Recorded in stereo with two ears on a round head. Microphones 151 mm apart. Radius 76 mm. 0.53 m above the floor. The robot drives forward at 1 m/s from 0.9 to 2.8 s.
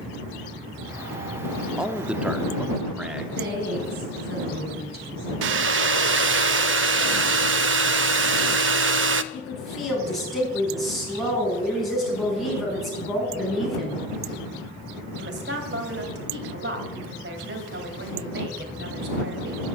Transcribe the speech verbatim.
All of the turn. What about the rag? He could feel distinctly the slow, irresistible heave of its bulk beneath him. You must stop long enough to eat a lot, because there's no telling when you may get another square meal.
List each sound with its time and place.
1.8 s a man speaking: 5° right (ahead or behind), 0.9 m
3.4 s a woman speaking: 65° right (ahead or behind), 4 m
5.4 s a hair dryer: 80° right, 0.5 m
9.3 s a woman speaking: centre (ahead or behind), 5 m
15.2 s a woman speaking: 70° right (ahead or behind), 2.5 m